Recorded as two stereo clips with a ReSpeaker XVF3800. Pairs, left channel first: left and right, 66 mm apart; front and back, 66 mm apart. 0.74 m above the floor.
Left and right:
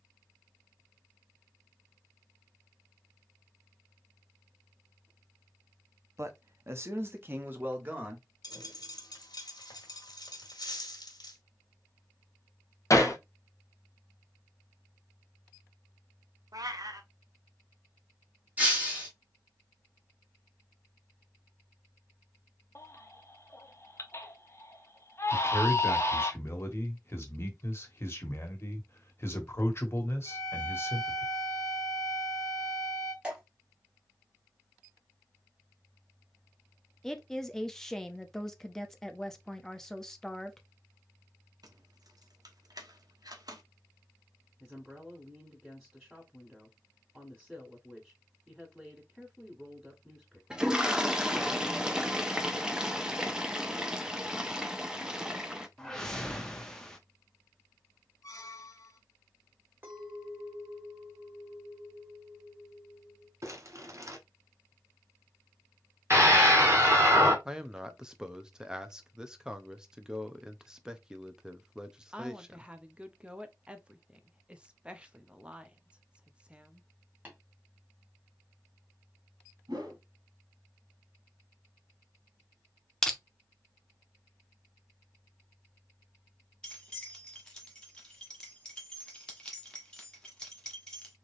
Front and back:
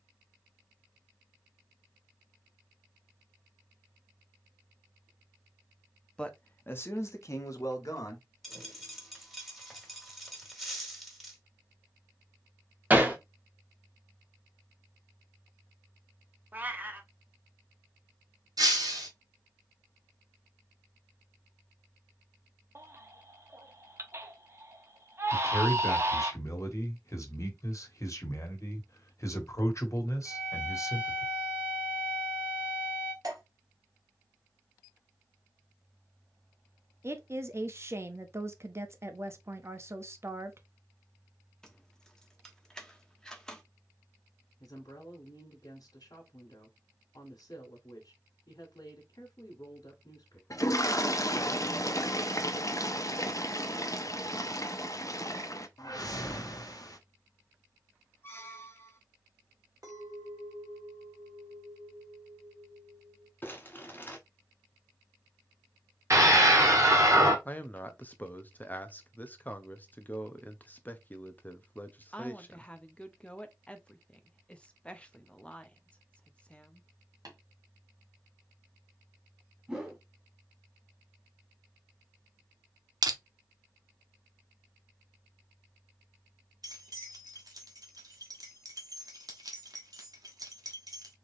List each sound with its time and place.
6.2 s a man speaking: 70° right, 0.7 m; by 8.2 s 25° right, 1.7 m
8.4 s a dropped coin: 90° left, 1.4 m
12.9 s hammering: 120° left, 1.2 m
16.5 s a cat meowing: 115° right, 0.7 m
18.6 s breaking glass: 155° right, 1.9 m
22.8 s a baby crying: 135° left, 0.8 m
25.3 s a man speaking: 40° left, 1.4 m
30.2 s a violin: 110° right, 2.5 m
33.2 s dripping: 165° right, 1.9 m
37.0 s a woman speaking: 170° left, 0.7 m
41.6 s keys jangling: 80° right, 0.9 m
44.6 s a woman speaking: 5° left, 1.8 m
50.5 s a toilet flushing: 15° right, 0.6 m
55.8 s a whoosh: 10° left, 0.9 m
58.2 s a squeak: 55° left, 1.0 m
59.8 s a clink: 150° right, 2 m
63.4 s crumpling: 55° right, 1.2 m
66.1 s a scream: 140° right, 2 m
67.5 s a man speaking: 25° right, 0.7 m
72.1 s a woman speaking: 45° right, 0.6 m
77.2 s tapping: 155° right, 2 m
79.7 s a whoosh: 100° right, 2 m
83.0 s crushing: 170° left, 0.7 m
86.6 s keys jangling: 170° left, 1.3 m